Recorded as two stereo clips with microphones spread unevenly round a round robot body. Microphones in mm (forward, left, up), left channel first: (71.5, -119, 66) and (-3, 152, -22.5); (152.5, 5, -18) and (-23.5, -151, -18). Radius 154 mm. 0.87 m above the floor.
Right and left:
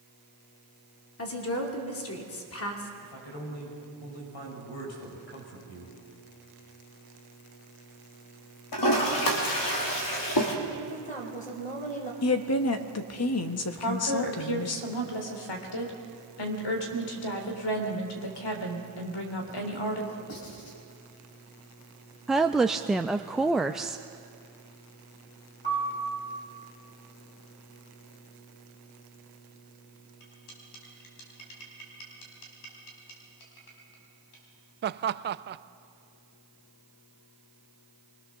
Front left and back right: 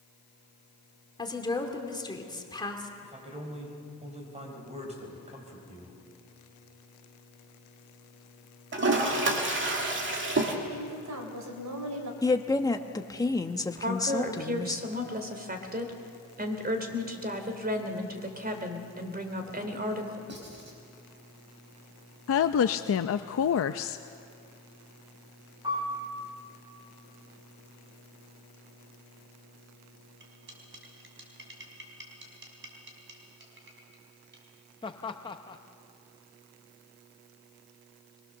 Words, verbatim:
As he drove through the streets, past... If I could only, only find the words that would comfort you. He had been at the pains of consulting. Parker appeared somewhat less affected, and urged me to dive adrenaline into the cabin and bring up any articles. Publish them, of course. Ha ha ha!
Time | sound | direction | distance
1.2 | a woman speaking | 30° right | 2.5 m
3.0 | a man speaking | 75° right | 5.5 m
8.7 | a toilet flushing | 105° right | 2.5 m
10.7 | a woman speaking | 145° right | 3.5 m
12.2 | a woman speaking | 30° right | 1.3 m
13.8 | a woman speaking | 85° right | 3 m
20.3 | writing | 100° right | 4 m
22.3 | a woman speaking | 25° left | 0.5 m
25.6 | a piano | 70° right | 7 m
30.2 | cutlery clinking | 100° right | 4 m
34.8 | laughter | 110° left | 0.5 m